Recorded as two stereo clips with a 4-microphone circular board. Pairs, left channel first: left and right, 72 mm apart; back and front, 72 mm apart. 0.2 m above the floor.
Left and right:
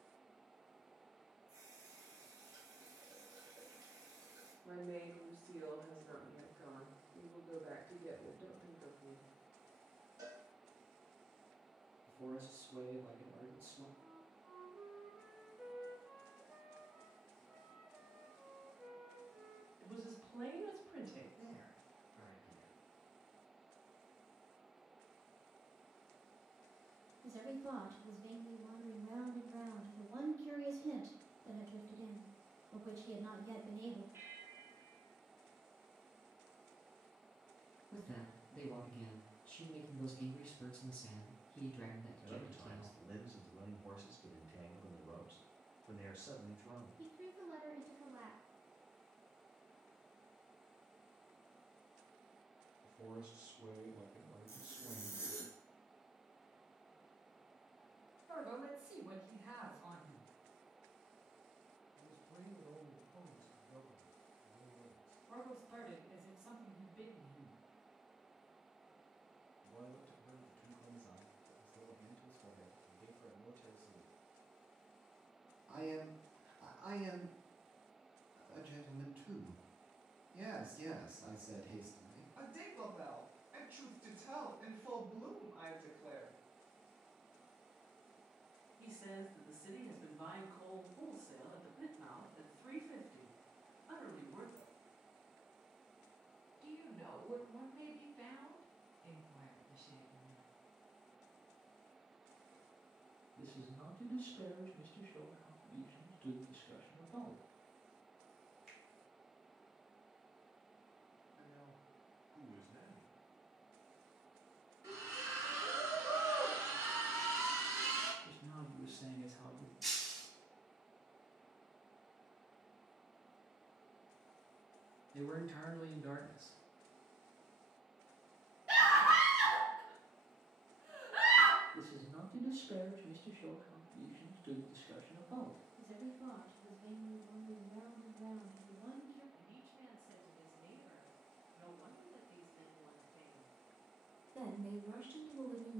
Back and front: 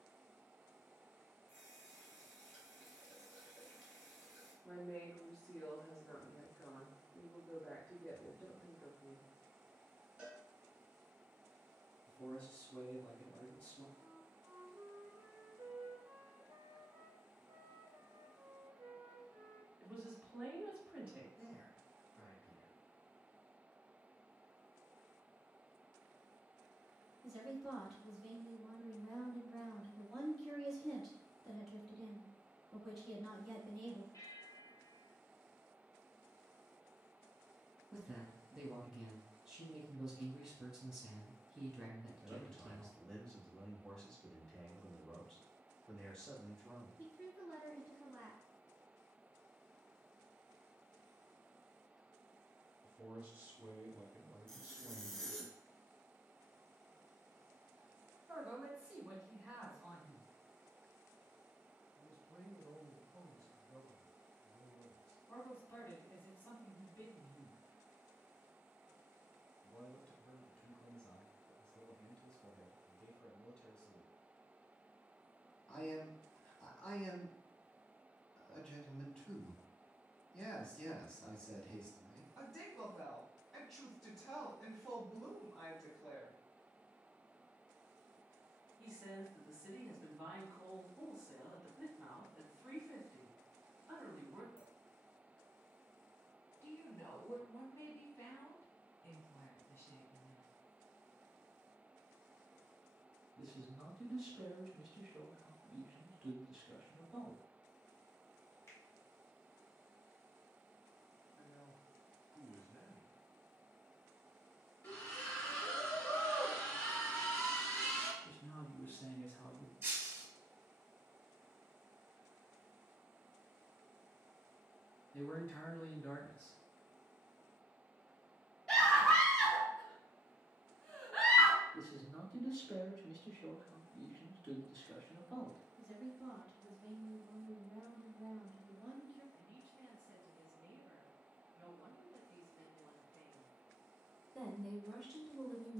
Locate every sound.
1.5 s a running tap: 100° right, 2.0 m
4.6 s a woman speaking: 110° right, 1.5 m
10.2 s a cowbell: 70° right, 1.2 m
12.1 s a man speaking: 125° right, 1.8 m
13.9 s a flute: 10° right, 0.6 m
19.8 s a woman speaking: 15° right, 1.0 m
21.4 s a man speaking: 125° right, 1.9 m
27.2 s a woman speaking: 85° right, 1.6 m
34.1 s a bell: 145° right, 0.9 m
37.9 s a man speaking: 55° left, 1.0 m
42.2 s a man speaking: 120° right, 1.7 m
47.0 s a woman speaking: 60° right, 1.9 m
52.8 s a man speaking: 25° right, 1.2 m
54.5 s a zipper: 100° left, 0.6 m
58.3 s a man speaking: 35° right, 1.5 m
62.0 s a man speaking: 115° right, 1.8 m
65.3 s a man speaking: 170° right, 1.2 m
69.6 s a man speaking: 125° left, 1.1 m
75.7 s a man speaking: 120° right, 1.0 m
82.3 s a woman speaking: 90° right, 1.1 m
88.8 s a woman speaking: 85° right, 1.3 m
94.6 s a clink: 65° right, 0.8 m
96.6 s a woman speaking: 165° right, 1.7 m
103.4 s a man speaking: 70° left, 1.0 m
108.7 s a finger snap: straight behind, 1.6 m
111.4 s a man speaking: 70° right, 1.8 m
114.8 s a splash: 115° right, 1.5 m
118.2 s a man speaking: straight behind, 1.2 m
119.8 s breaking glass: 5° left, 0.6 m
125.1 s a man speaking: 170° right, 1.2 m
128.7 s a scream: 110° right, 1.2 m
131.7 s a man speaking: 100° right, 1.6 m
135.8 s a woman speaking: 70° right, 1.9 m
139.3 s a woman speaking: 60° right, 1.5 m
144.3 s a woman speaking: 85° right, 1.0 m